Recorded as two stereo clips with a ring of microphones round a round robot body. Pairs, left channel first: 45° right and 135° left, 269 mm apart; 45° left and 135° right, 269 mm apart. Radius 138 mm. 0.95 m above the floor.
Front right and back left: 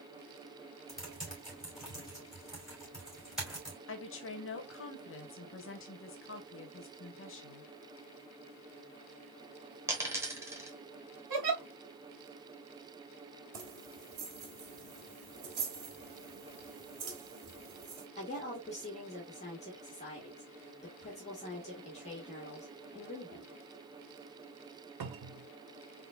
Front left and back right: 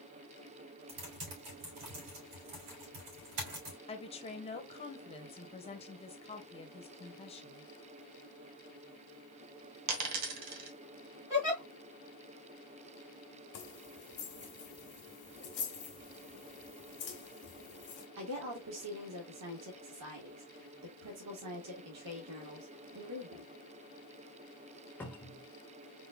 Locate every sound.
0.9 s typing on a keyboard: 135° right, 3 m
3.9 s a woman speaking: 20° right, 1.1 m
9.9 s a dropped coin: 145° right, 1.0 m
11.3 s a giggle: 150° left, 2.5 m
13.5 s keys jangling: 95° left, 1.7 m
18.2 s a woman speaking: 110° right, 1.7 m
25.0 s a cupboard door: 130° left, 0.8 m